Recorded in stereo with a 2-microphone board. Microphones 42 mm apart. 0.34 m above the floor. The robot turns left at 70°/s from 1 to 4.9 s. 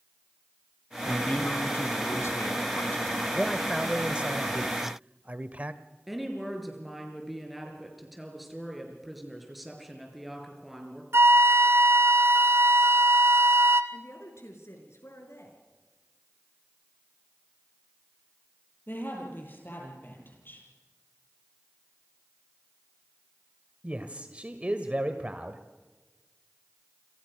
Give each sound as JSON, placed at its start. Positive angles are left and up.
{"t": 1.1, "sound": "a man speaking", "azimuth_deg": 165, "distance_m": 2.5}
{"t": 3.3, "sound": "a man speaking", "azimuth_deg": 15, "distance_m": 1.3}
{"t": 6.1, "sound": "a woman speaking", "side_deg": 0, "distance_m": 6.0}
{"t": 11.1, "sound": "a flute", "side_deg": -65, "distance_m": 1.3}
{"t": 13.9, "sound": "a woman speaking", "side_deg": 75, "distance_m": 6.5}
{"t": 18.9, "sound": "a woman speaking", "side_deg": 50, "distance_m": 9.0}
{"t": 23.8, "sound": "a man speaking", "side_deg": -30, "distance_m": 1.7}